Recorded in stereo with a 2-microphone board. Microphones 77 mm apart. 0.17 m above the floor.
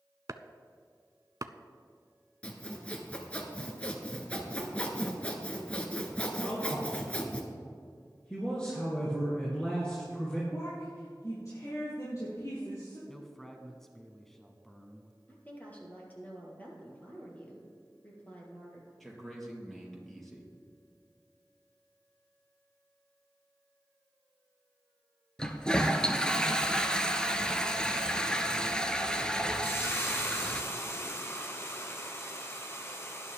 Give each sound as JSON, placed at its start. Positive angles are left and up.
{"t": 0.3, "sound": "chopping", "side_deg": -50, "distance_m": 0.5}
{"t": 2.4, "sound": "sawing", "side_deg": 15, "distance_m": 1.6}
{"t": 6.4, "sound": "a man speaking", "side_deg": 15, "distance_m": 2.5}
{"t": 10.5, "sound": "a woman speaking", "side_deg": 50, "distance_m": 4.5}
{"t": 13.1, "sound": "a man speaking", "side_deg": 5, "distance_m": 1.2}
{"t": 15.3, "sound": "a woman speaking", "side_deg": 20, "distance_m": 3.5}
{"t": 19.0, "sound": "a man speaking", "side_deg": 0, "distance_m": 3.0}
{"t": 25.4, "sound": "a toilet flushing", "side_deg": 10, "distance_m": 0.9}
{"t": 29.6, "sound": "frying", "side_deg": 35, "distance_m": 1.4}